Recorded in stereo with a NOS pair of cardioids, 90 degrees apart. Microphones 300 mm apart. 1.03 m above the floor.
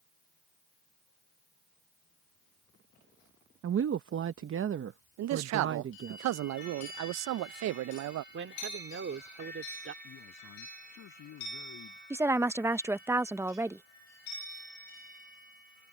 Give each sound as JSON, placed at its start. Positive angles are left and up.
{"t": 3.6, "sound": "a woman speaking", "azimuth_deg": -45}
{"t": 5.2, "sound": "a man speaking", "azimuth_deg": -65}
{"t": 8.3, "sound": "a man speaking", "azimuth_deg": -45}
{"t": 10.0, "sound": "a man speaking", "azimuth_deg": 70}
{"t": 12.1, "sound": "a woman speaking", "azimuth_deg": -10}